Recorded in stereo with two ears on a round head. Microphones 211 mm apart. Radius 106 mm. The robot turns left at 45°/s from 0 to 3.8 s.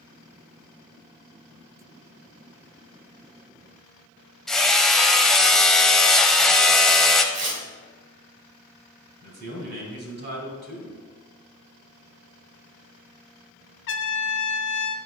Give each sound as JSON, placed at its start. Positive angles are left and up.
{"t": 4.5, "sound": "hammering", "side_deg": 0, "distance_m": 0.5}
{"t": 7.3, "sound": "tearing paper", "side_deg": -30, "distance_m": 1.4}
{"t": 9.2, "sound": "a man speaking", "side_deg": -55, "distance_m": 3.0}
{"t": 13.9, "sound": "a trumpet", "side_deg": 50, "distance_m": 0.8}